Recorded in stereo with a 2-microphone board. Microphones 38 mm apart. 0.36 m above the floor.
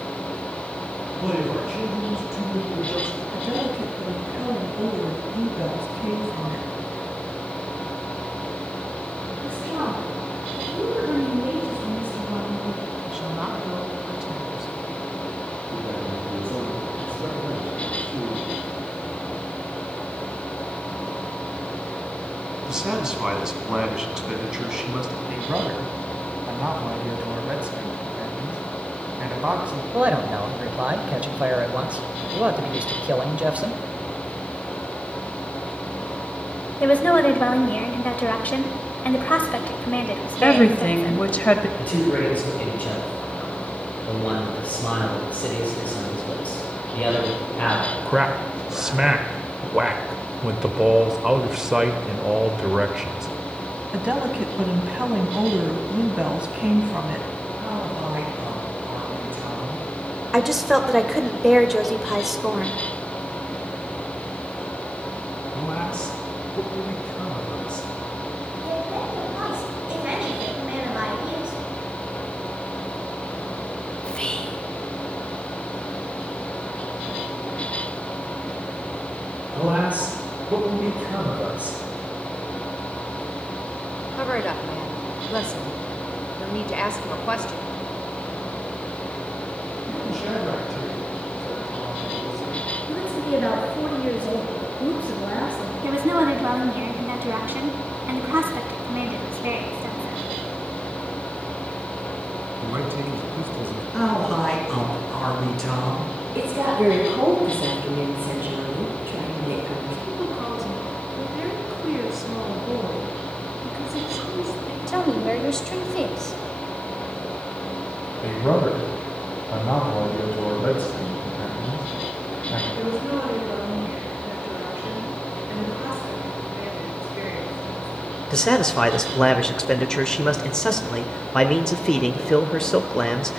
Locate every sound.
1.1 s a man speaking: 10° right (ahead or behind), 9 m
3.3 s a woman speaking: 80° right, 5.5 m
9.4 s a woman speaking: 55° right (ahead or behind), 9 m
13.0 s a woman speaking: 20° right (ahead or behind), 3 m
15.7 s a man speaking: 70° right (ahead or behind), 9 m
22.7 s a man speaking: 15° right (ahead or behind), 2.5 m
25.3 s a man speaking: 35° right (ahead or behind), 2.5 m
29.9 s a man speaking: 35° right (ahead or behind), 1.3 m
36.8 s a woman speaking: 45° left (ahead or behind), 1.5 m
40.4 s a woman speaking: 40° left (ahead or behind), 1.3 m
41.8 s a man speaking: 40° left (ahead or behind), 7 m
48.0 s a man speaking: 15° right (ahead or behind), 1.1 m
53.9 s a woman speaking: 30° right (ahead or behind), 2 m
57.6 s a man speaking: 60° right (ahead or behind), 7.5 m
60.3 s a woman speaking: 5° right (ahead or behind), 1.3 m
65.5 s a man speaking: 30° left (ahead or behind), 3.5 m
68.6 s a woman speaking: 25° right (ahead or behind), 5.5 m
74.0 s whispering: 25° left (ahead or behind), 1.6 m
79.5 s a man speaking: 35° right (ahead or behind), 7.5 m
84.2 s a woman speaking: 30° left (ahead or behind), 1.2 m
89.9 s a man speaking: 5° left (ahead or behind), 7 m
92.9 s a woman speaking: 40° left (ahead or behind), 5 m
95.8 s a woman speaking: 70° right (ahead or behind), 2.5 m
102.6 s a man speaking: 70° right (ahead or behind), 2.5 m
103.9 s a man speaking: 10° left (ahead or behind), 4.5 m
106.3 s a woman speaking: 65° right (ahead or behind), 7.5 m
110.1 s a woman speaking: 5° right (ahead or behind), 4 m
114.9 s a woman speaking: 15° left (ahead or behind), 1.8 m
118.2 s a man speaking: 45° left (ahead or behind), 2.5 m
122.8 s a woman speaking: 80° right, 5.5 m
128.3 s a man speaking: 20° left (ahead or behind), 0.9 m